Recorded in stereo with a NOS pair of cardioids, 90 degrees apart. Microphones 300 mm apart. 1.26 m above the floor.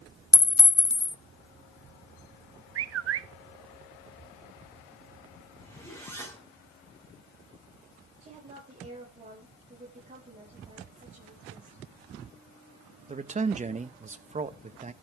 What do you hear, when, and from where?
0.3 s a clink: 10° left, 0.5 m
2.8 s a bird: 55° right, 0.6 m
5.6 s a zipper: 10° left, 5.5 m
8.2 s a woman speaking: 25° right, 7 m
13.1 s a man speaking: 25° right, 1.1 m